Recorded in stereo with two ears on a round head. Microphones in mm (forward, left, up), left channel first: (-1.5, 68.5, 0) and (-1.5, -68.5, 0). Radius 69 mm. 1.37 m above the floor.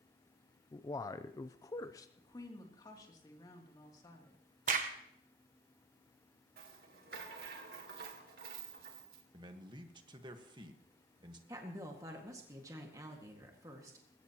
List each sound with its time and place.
0.7 s a man speaking: 20° left (ahead or behind), 0.6 m
2.2 s a woman speaking: 25° left (ahead or behind), 3 m
4.7 s a crack: 55° right (ahead or behind), 1.6 m
6.6 s a rattle: 70° right (ahead or behind), 2.5 m
9.3 s a man speaking: 30° right (ahead or behind), 1.5 m
11.5 s a woman speaking: 20° right (ahead or behind), 2 m